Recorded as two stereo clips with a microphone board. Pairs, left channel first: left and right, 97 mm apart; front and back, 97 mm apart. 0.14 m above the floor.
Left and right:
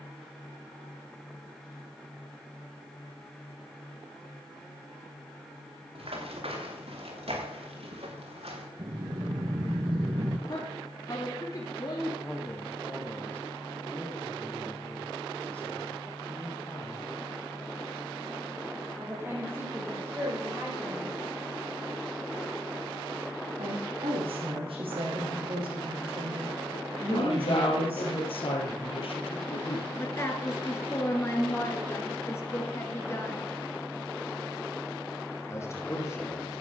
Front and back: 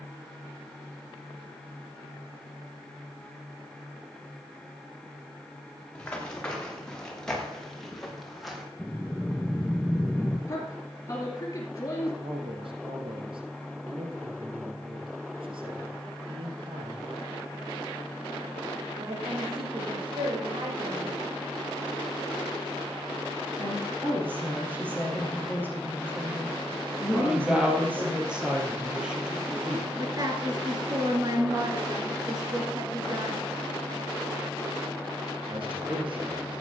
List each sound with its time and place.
6.0 s running footsteps: 80° right, 5 m; by 8.7 s 90° right, 4 m
8.8 s breathing: 80° right, 1.0 m
10.5 s a woman speaking: 50° left, 3 m
12.2 s a man speaking: 165° left, 2 m
19.0 s a woman speaking: 155° right, 5 m
23.6 s a woman speaking: 110° right, 6 m
27.1 s a woman speaking: 100° left, 3 m
30.0 s a woman speaking: 145° left, 2.5 m
35.5 s a man speaking: 150° left, 5 m